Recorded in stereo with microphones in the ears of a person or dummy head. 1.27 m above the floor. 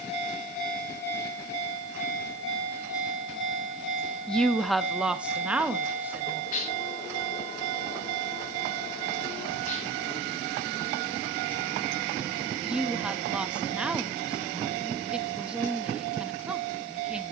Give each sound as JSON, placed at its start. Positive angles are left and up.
{"t": 4.3, "sound": "a woman speaking", "side_deg": 10, "distance_m": 0.5}
{"t": 6.5, "sound": "dishes clattering", "side_deg": 50, "distance_m": 2.5}
{"t": 12.6, "sound": "a woman speaking", "side_deg": -5, "distance_m": 1.2}